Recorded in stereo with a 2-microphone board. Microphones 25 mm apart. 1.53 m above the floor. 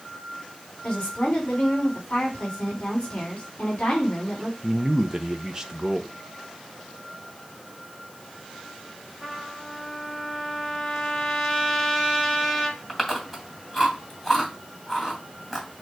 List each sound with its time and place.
0.8 s a woman speaking: 50° left (ahead or behind), 4 m
4.6 s a man speaking: 25° right (ahead or behind), 0.8 m
9.2 s a trumpet: 5° left (ahead or behind), 2.5 m
12.9 s chewing: centre (ahead or behind), 2.5 m